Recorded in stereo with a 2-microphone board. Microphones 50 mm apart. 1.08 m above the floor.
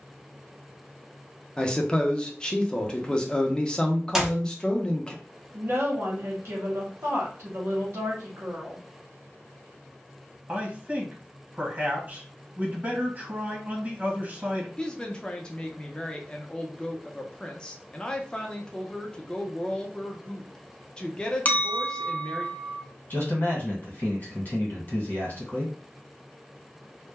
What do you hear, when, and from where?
1.6 s a man speaking: 15° left (ahead or behind), 0.6 m
4.2 s a clap: 10° right (ahead or behind), 0.7 m
5.5 s a woman speaking: 60° right (ahead or behind), 1.0 m
10.5 s a man speaking: 35° right (ahead or behind), 1.2 m
14.8 s a woman speaking: 15° left (ahead or behind), 0.6 m
21.4 s a clink: 35° left (ahead or behind), 0.6 m
23.1 s a man speaking: 40° left (ahead or behind), 1.3 m